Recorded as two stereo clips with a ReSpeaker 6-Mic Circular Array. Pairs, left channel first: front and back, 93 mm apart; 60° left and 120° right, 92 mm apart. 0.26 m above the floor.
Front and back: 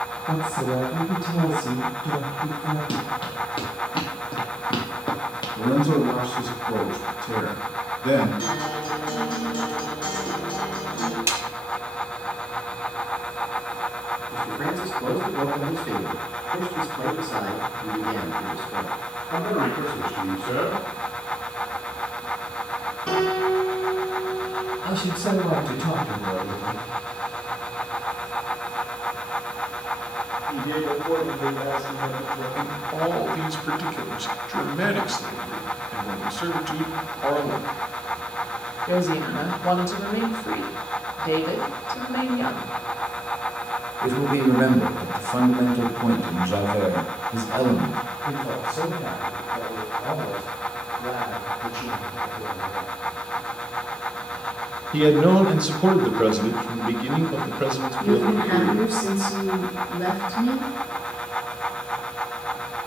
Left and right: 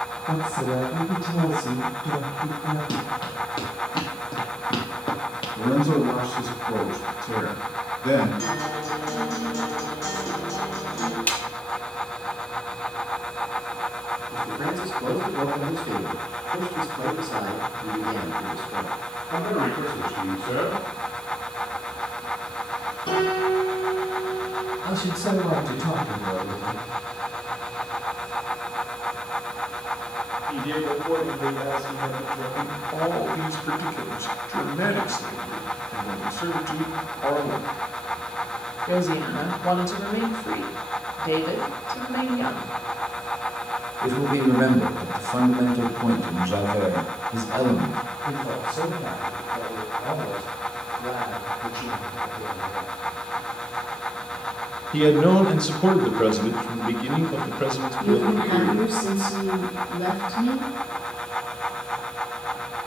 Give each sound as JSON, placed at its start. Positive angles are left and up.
{"t": 0.3, "sound": "a woman speaking", "azimuth_deg": 30, "distance_m": 2.5}
{"t": 2.9, "sound": "running footsteps", "azimuth_deg": 25, "distance_m": 2.5}
{"t": 5.6, "sound": "a man speaking", "azimuth_deg": 25, "distance_m": 3.0}
{"t": 8.4, "sound": "a guitar", "azimuth_deg": 15, "distance_m": 3.0}
{"t": 11.3, "sound": "a snare drum", "azimuth_deg": 125, "distance_m": 1.3}
{"t": 14.3, "sound": "a man speaking", "azimuth_deg": -105, "distance_m": 2.5}
{"t": 19.3, "sound": "a man speaking", "azimuth_deg": 45, "distance_m": 3.5}
{"t": 23.1, "sound": "a piano", "azimuth_deg": 75, "distance_m": 2.5}
{"t": 24.8, "sound": "a man speaking", "azimuth_deg": 10, "distance_m": 4.0}
{"t": 30.5, "sound": "a man speaking", "azimuth_deg": -30, "distance_m": 2.0}
{"t": 32.5, "sound": "a man speaking", "azimuth_deg": 90, "distance_m": 1.4}
{"t": 38.9, "sound": "a woman speaking", "azimuth_deg": 30, "distance_m": 1.3}
{"t": 44.0, "sound": "a man speaking", "azimuth_deg": -145, "distance_m": 1.5}
{"t": 48.2, "sound": "a man speaking", "azimuth_deg": 50, "distance_m": 4.5}
{"t": 54.9, "sound": "a man speaking", "azimuth_deg": 120, "distance_m": 0.9}
{"t": 58.0, "sound": "a woman speaking", "azimuth_deg": 60, "distance_m": 4.0}